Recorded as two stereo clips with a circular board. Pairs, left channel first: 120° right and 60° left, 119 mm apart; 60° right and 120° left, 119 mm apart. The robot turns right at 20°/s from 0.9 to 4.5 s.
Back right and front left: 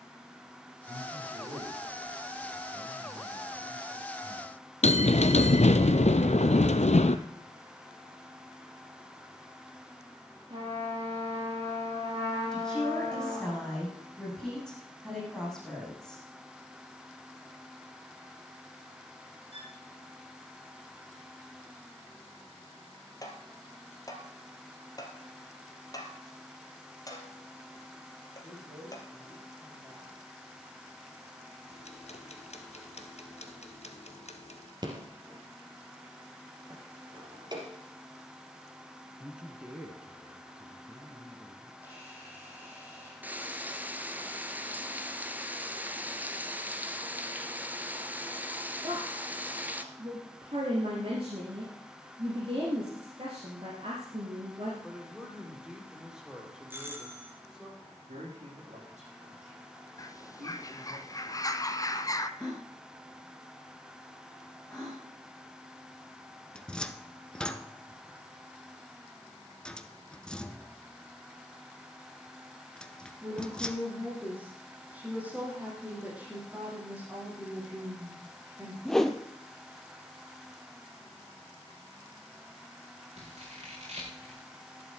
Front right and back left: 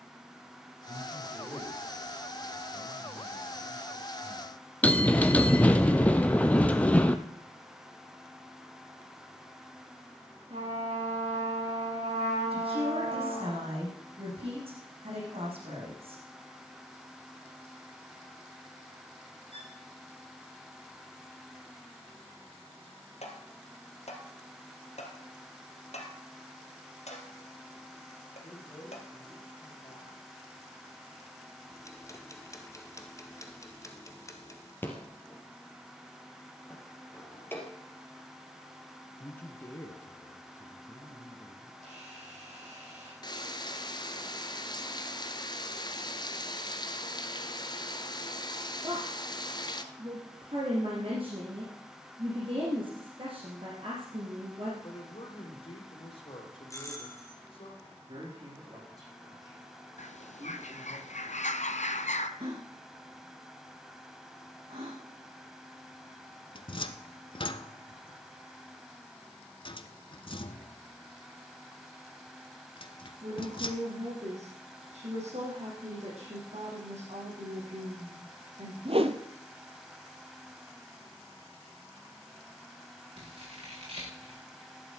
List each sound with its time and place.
0.9 s a man speaking: 30° left, 8.5 m; by 4.5 s 100° left, 8.5 m
4.8 s a bell: 140° right, 0.7 m
10.5 s a trumpet: 105° left, 8 m
12.5 s a woman speaking: 155° left, 6 m
19.5 s a violin: 100° right, 3.5 m
23.2 s tapping: 65° right, 2 m
28.4 s a woman speaking: 5° right, 5 m
31.7 s ticking: 120° right, 1.4 m
34.8 s a rattle: 10° left, 2.5 m
39.2 s a man speaking: 15° right, 1.4 m
41.8 s a camera shutter: 135° left, 5.5 m
43.2 s frying: 15° right, 0.9 m
48.8 s a woman speaking: 90° left, 2.5 m
54.8 s a man speaking: 25° right, 3.5 m
56.7 s a doorbell: 5° right, 2.5 m
58.1 s a man speaking: 75° left, 4.5 m
60.0 s a bird: 60° right, 0.7 m
62.4 s a gasp: 155° left, 4.5 m
66.5 s a cupboard door: 40° right, 0.8 m
73.2 s a woman speaking: 135° left, 5 m
78.8 s a whoosh: 155° left, 0.7 m
83.2 s scissors: 90° left, 5 m